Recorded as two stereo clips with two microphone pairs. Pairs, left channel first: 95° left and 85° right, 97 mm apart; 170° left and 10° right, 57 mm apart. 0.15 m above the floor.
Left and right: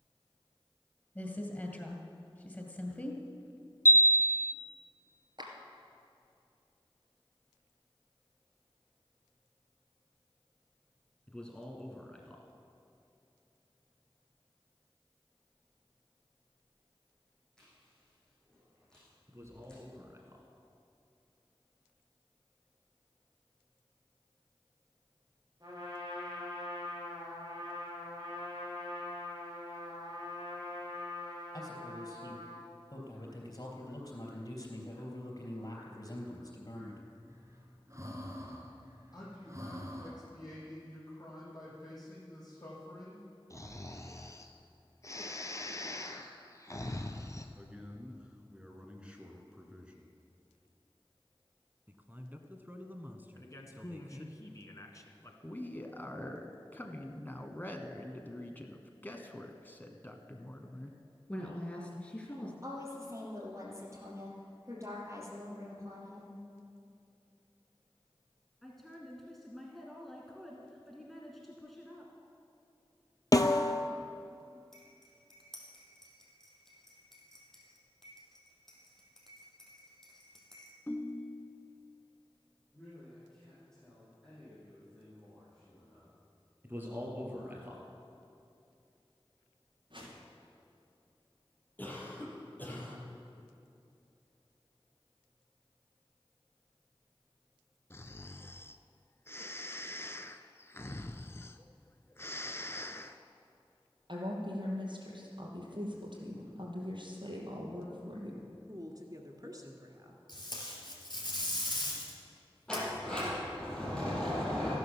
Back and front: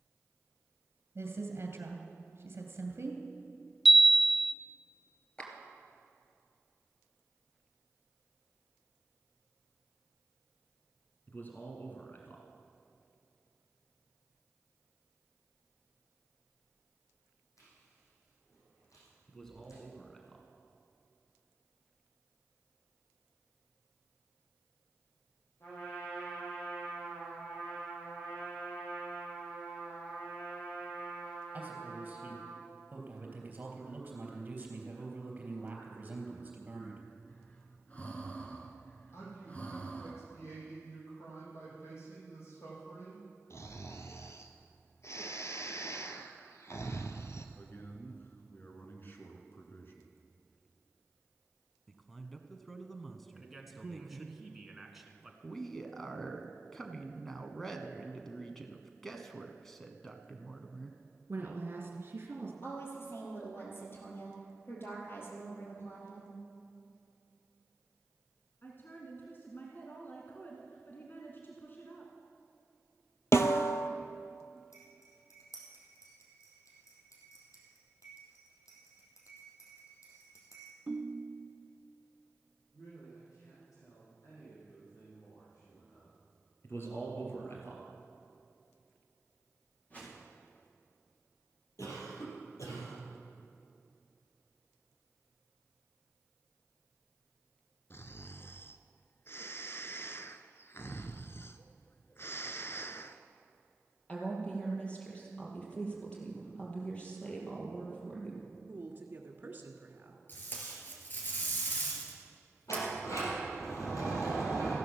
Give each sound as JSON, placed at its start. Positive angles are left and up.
{"t": 1.1, "sound": "a woman speaking", "azimuth_deg": 30, "distance_m": 2.0}
{"t": 3.9, "sound": "a chime", "azimuth_deg": 80, "distance_m": 0.6}
{"t": 5.4, "sound": "a clap", "azimuth_deg": -115, "distance_m": 2.0}
{"t": 11.3, "sound": "a man speaking", "azimuth_deg": 165, "distance_m": 1.5}
{"t": 17.6, "sound": "chewing", "azimuth_deg": 175, "distance_m": 6.0}
{"t": 19.3, "sound": "a man speaking", "azimuth_deg": -110, "distance_m": 1.7}
{"t": 25.6, "sound": "a trumpet", "azimuth_deg": -140, "distance_m": 5.5}
{"t": 31.5, "sound": "a man speaking", "azimuth_deg": 55, "distance_m": 3.5}
{"t": 37.3, "sound": "breathing", "azimuth_deg": -130, "distance_m": 2.0}
{"t": 39.1, "sound": "a man speaking", "azimuth_deg": 140, "distance_m": 6.5}
{"t": 43.5, "sound": "snoring", "azimuth_deg": 150, "distance_m": 1.0}
{"t": 47.5, "sound": "a man speaking", "azimuth_deg": -160, "distance_m": 2.0}
{"t": 51.9, "sound": "a man speaking", "azimuth_deg": -105, "distance_m": 1.0}
{"t": 53.4, "sound": "a man speaking", "azimuth_deg": 80, "distance_m": 1.6}
{"t": 55.4, "sound": "a man speaking", "azimuth_deg": 100, "distance_m": 1.1}
{"t": 61.3, "sound": "a woman speaking", "azimuth_deg": 25, "distance_m": 2.5}
{"t": 62.6, "sound": "a woman speaking", "azimuth_deg": -145, "distance_m": 4.0}
{"t": 68.6, "sound": "a woman speaking", "azimuth_deg": 180, "distance_m": 1.6}
{"t": 73.3, "sound": "a snare drum", "azimuth_deg": 140, "distance_m": 0.8}
{"t": 74.7, "sound": "cutlery clinking", "azimuth_deg": 180, "distance_m": 3.0}
{"t": 80.9, "sound": "a ringtone", "azimuth_deg": 40, "distance_m": 0.8}
{"t": 82.7, "sound": "a man speaking", "azimuth_deg": 180, "distance_m": 6.0}
{"t": 86.6, "sound": "a man speaking", "azimuth_deg": -155, "distance_m": 3.5}
{"t": 89.9, "sound": "a whoosh", "azimuth_deg": -125, "distance_m": 6.0}
{"t": 91.8, "sound": "a cough", "azimuth_deg": 165, "distance_m": 4.0}
{"t": 97.9, "sound": "snoring", "azimuth_deg": 150, "distance_m": 0.6}
{"t": 104.1, "sound": "a woman speaking", "azimuth_deg": -120, "distance_m": 4.0}
{"t": 108.7, "sound": "a woman speaking", "azimuth_deg": -50, "distance_m": 1.7}
{"t": 110.3, "sound": "tape being pulled", "azimuth_deg": 125, "distance_m": 3.0}
{"t": 112.7, "sound": "a sliding door", "azimuth_deg": 175, "distance_m": 4.5}